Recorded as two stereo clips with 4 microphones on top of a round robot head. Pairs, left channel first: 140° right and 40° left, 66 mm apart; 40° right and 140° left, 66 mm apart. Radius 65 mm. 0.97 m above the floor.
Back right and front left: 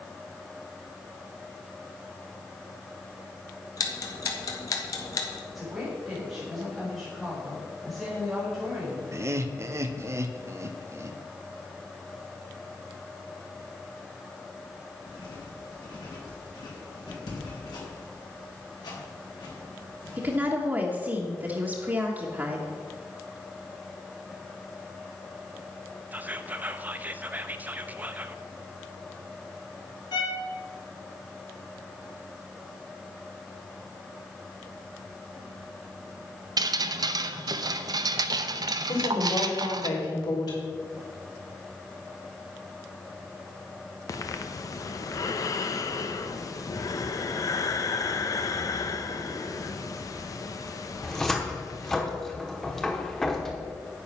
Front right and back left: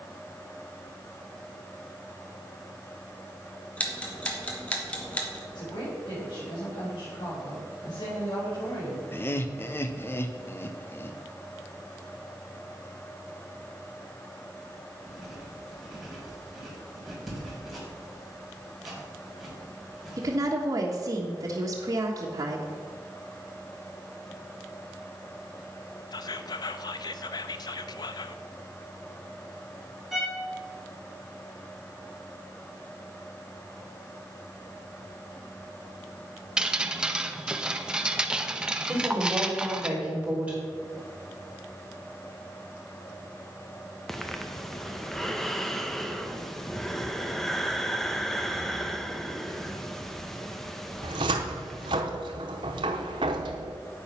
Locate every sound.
3.8 s ticking: 115° right, 2 m
5.5 s a woman speaking: 45° right, 6 m
9.1 s laughter: 5° left, 0.9 m
15.1 s writing: 135° right, 4.5 m
20.2 s a woman speaking: 105° left, 1.4 m
26.1 s whispering: 25° right, 0.8 m
30.1 s a violin: 140° right, 2.5 m
36.6 s dripping: 60° left, 0.7 m
38.9 s a woman speaking: 150° right, 4 m
44.1 s breathing: 125° right, 1.0 m
51.0 s a cupboard door: 140° left, 0.8 m